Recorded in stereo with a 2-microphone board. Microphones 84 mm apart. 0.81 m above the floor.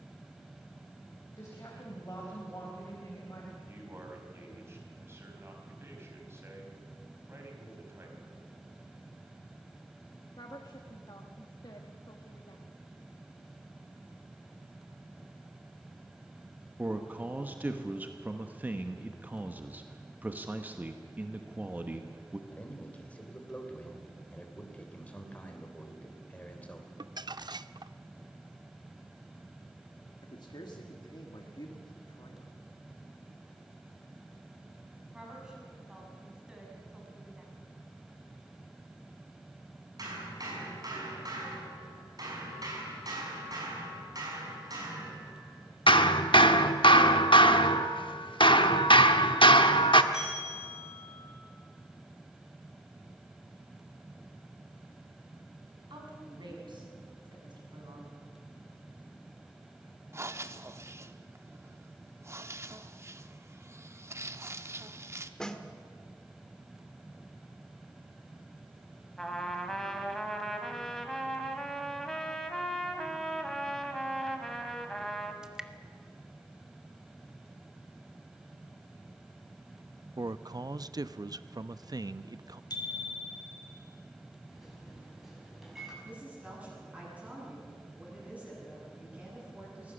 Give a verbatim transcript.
Is Captain Blum wanting anything tonight? You are engaged in a certain occupation, say, writing with a typewriter. Robert shook himself and stood until he was done. For a cause differs from a thing it causes, precisely in the quality which... Then he kicks into the blow to him, and it would take him some time before he could prepare himself. I could scarcely contain my feelings of triumph. Robert shook himself and stood until he was done. For a cause differs from a thing it causes. Missus Felcham, I tell you, what it is, Adele, you can't afford to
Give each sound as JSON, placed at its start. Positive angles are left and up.
{"t": 1.4, "sound": "a woman speaking", "side_deg": 35, "distance_m": 4.0}
{"t": 3.6, "sound": "a man speaking", "side_deg": -30, "distance_m": 4.5}
{"t": 10.4, "sound": "a woman speaking", "side_deg": 55, "distance_m": 1.5}
{"t": 16.8, "sound": "a man speaking", "side_deg": -20, "distance_m": 1.1}
{"t": 22.5, "sound": "a man speaking", "side_deg": 15, "distance_m": 3.0}
{"t": 27.0, "sound": "crumpling", "side_deg": -55, "distance_m": 0.5}
{"t": 30.2, "sound": "a man speaking", "side_deg": 60, "distance_m": 2.0}
{"t": 35.1, "sound": "a woman speaking", "side_deg": -10, "distance_m": 6.5}
{"t": 40.0, "sound": "hammering", "side_deg": -50, "distance_m": 5.5}
{"t": 45.9, "sound": "hammering", "side_deg": 90, "distance_m": 1.1}
{"t": 50.1, "sound": "a bell", "side_deg": -10, "distance_m": 9.5}
{"t": 55.9, "sound": "a woman speaking", "side_deg": -70, "distance_m": 6.0}
{"t": 60.1, "sound": "breathing", "side_deg": -35, "distance_m": 0.9}
{"t": 65.4, "sound": "a snare drum", "side_deg": 10, "distance_m": 1.4}
{"t": 69.2, "sound": "a trumpet", "side_deg": 5, "distance_m": 1.9}
{"t": 75.4, "sound": "dripping", "side_deg": -10, "distance_m": 1.0}
{"t": 80.2, "sound": "a man speaking", "side_deg": -50, "distance_m": 0.6}
{"t": 82.7, "sound": "a bicycle bell", "side_deg": 60, "distance_m": 3.0}
{"t": 84.5, "sound": "a microwave", "side_deg": -5, "distance_m": 6.5}
{"t": 86.0, "sound": "a woman speaking", "side_deg": -15, "distance_m": 9.5}